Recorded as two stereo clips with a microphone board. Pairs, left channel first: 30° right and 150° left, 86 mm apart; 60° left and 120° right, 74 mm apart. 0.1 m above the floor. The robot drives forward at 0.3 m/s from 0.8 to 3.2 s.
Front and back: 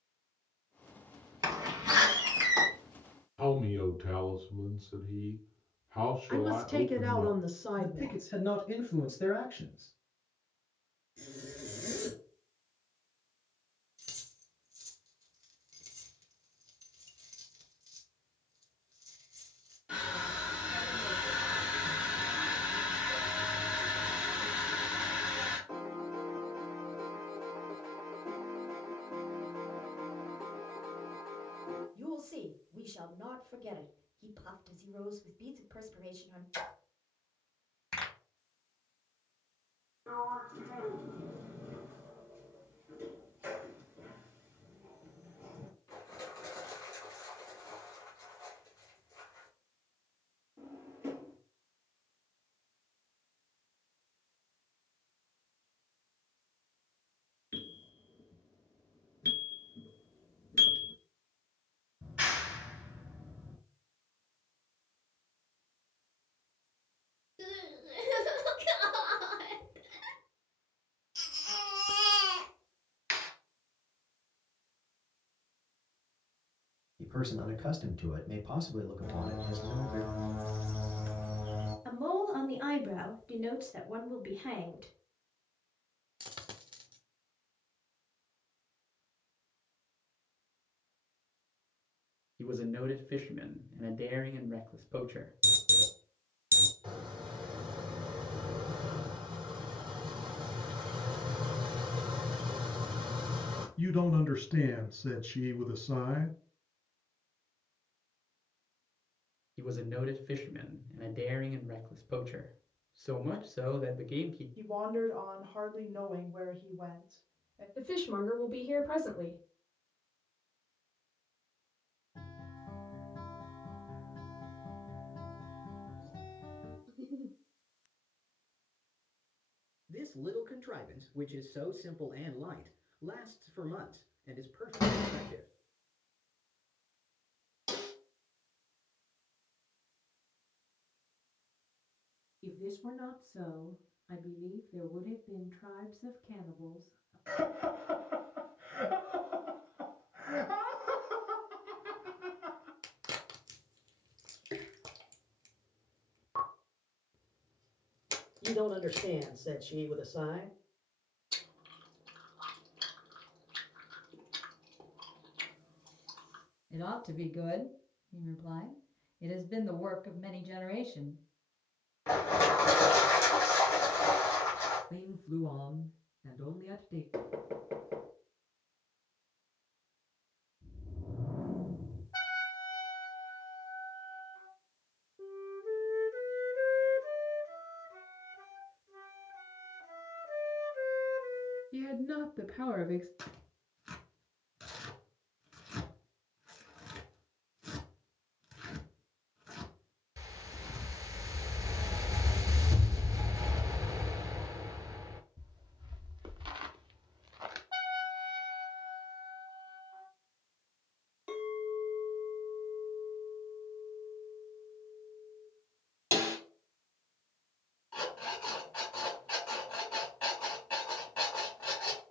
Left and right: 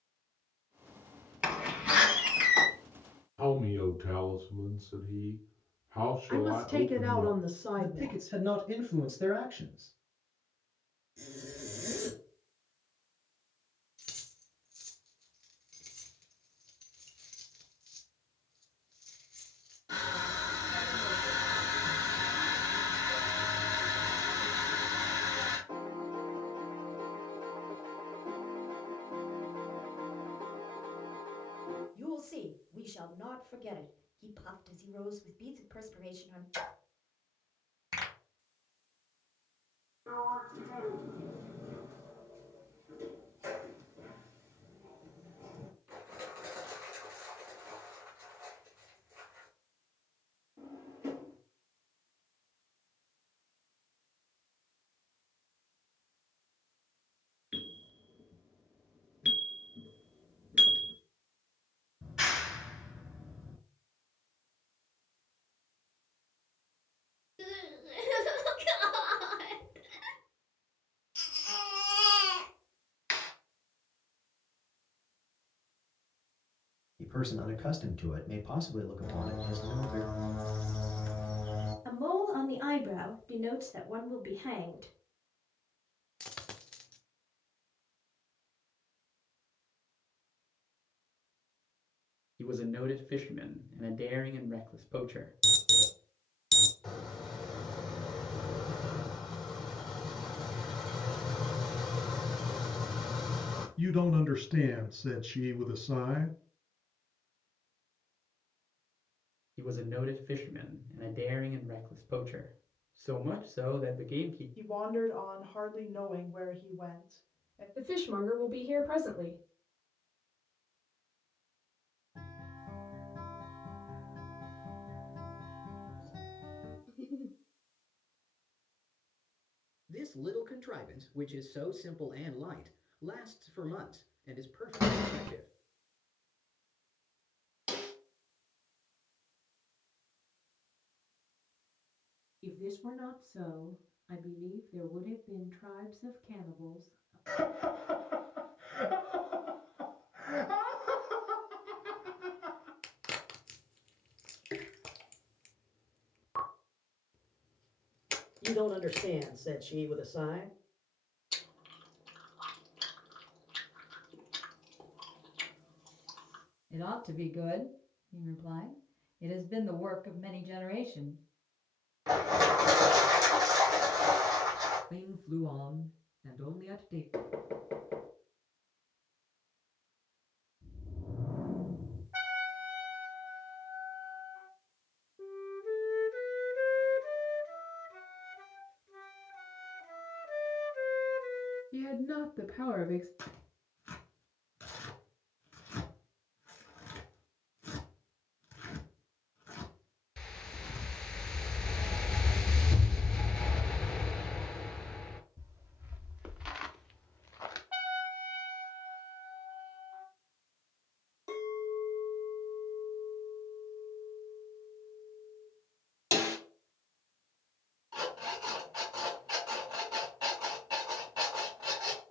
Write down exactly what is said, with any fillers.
"Tell me, O talisman," said he, "how I shall I must take it open out my" on the The sidewalk. tickets had not influenced their actions. You'll see, we shall not forget it. He puffed as he rose with beads of perspiration on. A person unaccustomed to it may possibly look upon it as no very. A mole on the eyebrow denotes that one will be hanged. He was a noted fisherman and a daring and reckless poacher. "You don't understand," said she with a sigh. He was a noted fisherman and a daring and reckless poacher, so much so that the gamekeeper. He wandered on, hardly knowing where he went. The fishmonger will be here presently. This little contrivance, which is so simple and light, lasts for months and is perfectly effective. If this were not so, I believe there would have been tribes of cannibals. You don't understand, said she with a sigh. It ought to be good, he replied. It has been the work of many generations. Plane flew on, and only at day. He had not the power of ex-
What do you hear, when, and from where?
1.4 s a door slam: 170° left, 1.9 m
3.4 s a man speaking: 115° right, 2.5 m
6.3 s a woman speaking: 135° right, 1.1 m
7.8 s a man speaking: 80° right, 1.4 m
11.2 s a zipper: 95° right, 2 m
14.0 s keys jangling: 145° left, 1.3 m
19.9 s crushing: 135° right, 1.8 m
25.7 s a piano: 125° right, 1.7 m
31.9 s a woman speaking: 150° left, 2 m
36.5 s a splash: 80° right, 2.0 m
37.9 s a pop: 105° right, 3 m
40.1 s a sliding door: 150° right, 1.7 m
45.9 s crushing: 75° right, 2.5 m
50.6 s a drawer: 160° right, 1.5 m
57.5 s a bell: 60° right, 1.9 m
62.0 s a clap: straight behind, 1.4 m
67.4 s crying: 150° left, 2 m
71.2 s a baby crying: 120° left, 2.0 m
73.1 s a clap: 110° left, 1.7 m
77.0 s a man speaking: 140° left, 2.5 m
79.0 s a bird: 115° left, 1.0 m
81.8 s a woman speaking: 145° right, 1.8 m
86.2 s a dropped coin: 140° left, 0.9 m
92.4 s a man speaking: straight behind, 1.4 m
95.4 s an alarm: 145° left, 0.8 m
96.8 s a squeak: 145° left, 2.5 m
103.8 s a man speaking: 55° right, 1.1 m
109.6 s a man speaking: 125° right, 1.3 m
114.6 s a woman speaking: 135° left, 2.5 m
117.8 s a woman speaking: 105° right, 2.5 m
122.2 s a guitar: 80° right, 2.5 m
126.9 s a giggle: 125° left, 0.7 m
129.9 s a man speaking: 170° left, 1.1 m
134.7 s a door slam: 75° right, 2.5 m
137.7 s a snare drum: 170° left, 1.7 m
142.4 s a woman speaking: 70° right, 1.9 m
147.3 s laughter: 125° left, 1.1 m
152.8 s a crack: 135° left, 0.9 m
158.4 s a man speaking: 145° left, 2.5 m
161.3 s chewing: 150° left, 2 m
166.7 s a woman speaking: 100° right, 1.6 m
172.1 s crushing: 90° right, 2.5 m
174.9 s a man speaking: 50° right, 1.2 m
177.1 s knocking: 125° left, 1.7 m
180.6 s a whoosh: 170° right, 1.4 m
182.1 s a trumpet: 65° right, 3 m
185.2 s a flute: 145° left, 0.7 m
191.7 s a woman speaking: 90° left, 1.3 m
193.2 s tearing paper: 80° left, 1.1 m
200.2 s a whoosh: 140° left, 0.7 m
205.4 s footsteps: 175° right, 1.7 m; by 207.6 s 100° left, 0.9 m
207.7 s a trumpet: 170° left, 0.8 m
211.3 s a clink: 140° right, 1.6 m
216.1 s a snare drum: 160° right, 1.7 m
217.9 s an alarm clock: 100° right, 3 m